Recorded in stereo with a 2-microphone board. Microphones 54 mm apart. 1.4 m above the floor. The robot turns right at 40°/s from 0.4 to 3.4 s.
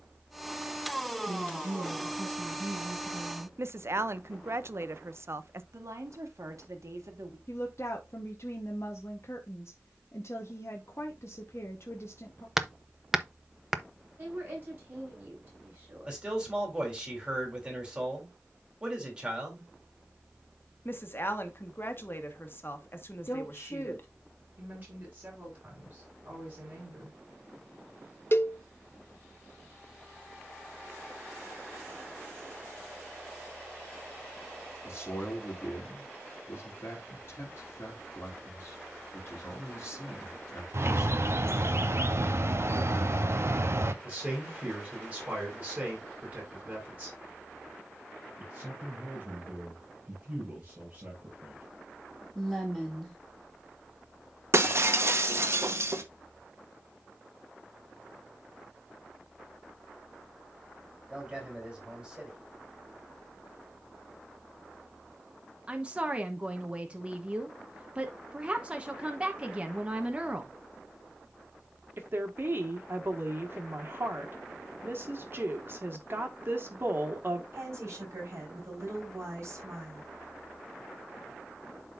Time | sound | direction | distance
1.3 | a woman speaking | 140° right | 7.5 m
3.6 | a woman speaking | 55° right (ahead or behind) | 0.5 m
5.7 | a woman speaking | 65° right (ahead or behind) | 1.5 m
7.5 | a woman speaking | 55° left (ahead or behind) | 1.1 m
12.6 | hammering | 5° right (ahead or behind) | 0.5 m
14.2 | a woman speaking | 40° right (ahead or behind) | 6.5 m
16.1 | a man speaking | 20° right (ahead or behind) | 3.5 m
20.9 | a woman speaking | 45° left (ahead or behind) | 1.2 m
23.3 | a woman speaking | 50° left (ahead or behind) | 1.3 m
24.6 | a woman speaking | 40° right (ahead or behind) | 5 m
28.3 | a cowbell | 45° left (ahead or behind) | 0.7 m
34.9 | a man speaking | 55° left (ahead or behind) | 3 m
40.7 | a bird | 55° right (ahead or behind) | 0.7 m
44.0 | a man speaking | 30° right (ahead or behind) | 4.5 m
48.4 | a man speaking | 30° right (ahead or behind) | 7 m
52.4 | a woman speaking | 20° right (ahead or behind) | 2.5 m
54.5 | breaking glass | 55° right (ahead or behind) | 1.0 m
61.1 | a man speaking | 20° right (ahead or behind) | 4 m
65.7 | a woman speaking | 20° right (ahead or behind) | 0.9 m
72.0 | a woman speaking | 45° right (ahead or behind) | 1.6 m
77.5 | a woman speaking | 60° right (ahead or behind) | 4.5 m